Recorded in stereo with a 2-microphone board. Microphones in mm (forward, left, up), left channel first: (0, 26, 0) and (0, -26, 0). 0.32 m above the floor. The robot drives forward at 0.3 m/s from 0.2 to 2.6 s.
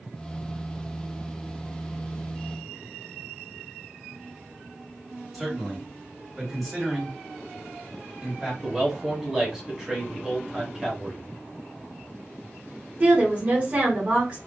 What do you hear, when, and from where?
5.3 s a man speaking: centre (ahead or behind), 1.7 m
8.6 s a man speaking: 10° right (ahead or behind), 1.1 m
13.0 s a woman speaking: 30° right (ahead or behind), 1.1 m